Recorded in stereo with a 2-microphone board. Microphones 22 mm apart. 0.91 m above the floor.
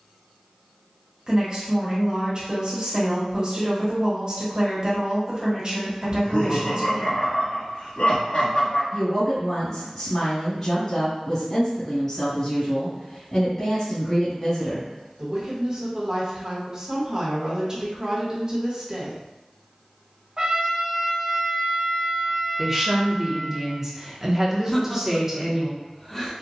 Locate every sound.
1.3 s a woman speaking: 35° right (ahead or behind), 1.4 m
6.1 s laughter: 70° left (ahead or behind), 1.5 m
8.9 s a woman speaking: 20° left (ahead or behind), 1.7 m
15.2 s a woman speaking: 25° right (ahead or behind), 1.1 m
20.4 s a trumpet: 40° right (ahead or behind), 0.6 m
22.6 s a woman speaking: 15° right (ahead or behind), 0.8 m
24.7 s laughter: 15° left (ahead or behind), 0.8 m